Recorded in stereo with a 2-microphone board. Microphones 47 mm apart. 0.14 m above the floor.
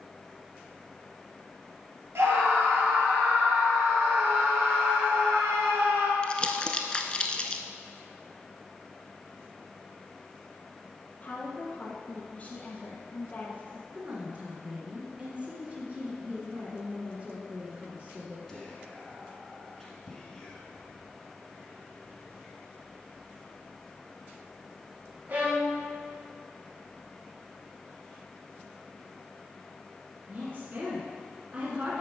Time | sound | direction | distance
2.1 | a scream | 65° right (ahead or behind) | 3 m
6.2 | crumpling | 25° left (ahead or behind) | 0.6 m
11.2 | a woman speaking | 30° left (ahead or behind) | 1.1 m
13.9 | a woman speaking | 30° right (ahead or behind) | 1.8 m
18.5 | whispering | 5° left (ahead or behind) | 1.3 m
25.3 | a violin | 35° right (ahead or behind) | 3 m
30.3 | a woman speaking | 30° right (ahead or behind) | 1.7 m